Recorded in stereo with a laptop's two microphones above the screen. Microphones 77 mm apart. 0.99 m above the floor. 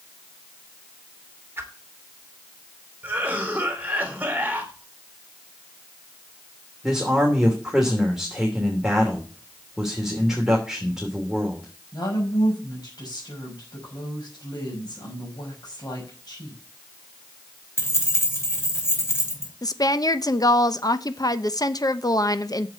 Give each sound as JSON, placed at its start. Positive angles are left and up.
{"t": 1.6, "sound": "a whoosh", "side_deg": -30, "distance_m": 2.0}
{"t": 3.0, "sound": "a cough", "side_deg": -20, "distance_m": 3.5}
{"t": 6.8, "sound": "a man speaking", "side_deg": -5, "distance_m": 3.0}
{"t": 11.9, "sound": "a woman speaking", "side_deg": 60, "distance_m": 5.5}
{"t": 17.8, "sound": "keys jangling", "side_deg": 35, "distance_m": 3.0}
{"t": 19.6, "sound": "a woman speaking", "side_deg": 55, "distance_m": 0.9}